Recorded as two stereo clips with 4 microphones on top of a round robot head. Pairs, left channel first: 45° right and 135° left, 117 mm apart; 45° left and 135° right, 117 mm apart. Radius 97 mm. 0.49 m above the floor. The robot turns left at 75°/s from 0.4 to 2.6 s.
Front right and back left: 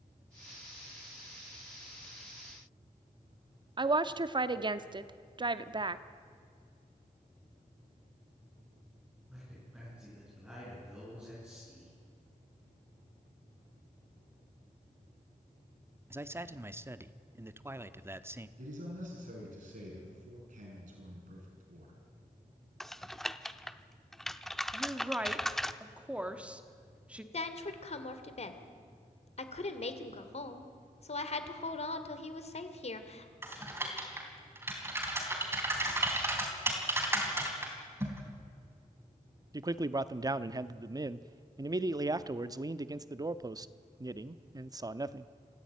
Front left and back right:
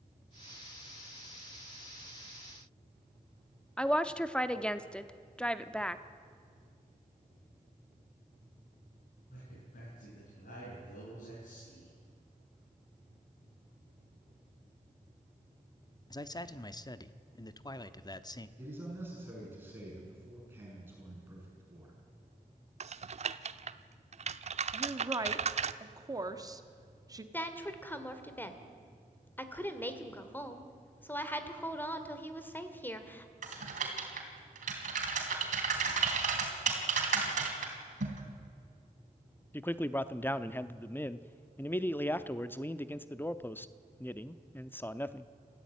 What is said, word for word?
I watched her fight against it, drive it back. As I sat in my study, in the twilight of that same You're right, of course. She. Stench would come more to bed. I couldn't make him go home, so I had to hold on till he was safe here. She quickly brought them down and handed them in, and immediately afterwards leaned against the doorpost, knitting, and saw nothing.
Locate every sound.
3.8 s a woman speaking: 125° left, 0.9 m
9.3 s a man speaking: 55° left, 7 m
16.1 s a man speaking: 75° left, 0.9 m
18.6 s a man speaking: 155° left, 6 m
22.8 s typing on a keyboard: 135° right, 0.7 m
24.7 s a woman speaking: 155° right, 1.5 m
27.3 s a woman speaking: 25° right, 2 m
33.4 s typing on a keyboard: 155° right, 3.5 m
39.5 s a man speaking: 105° left, 0.8 m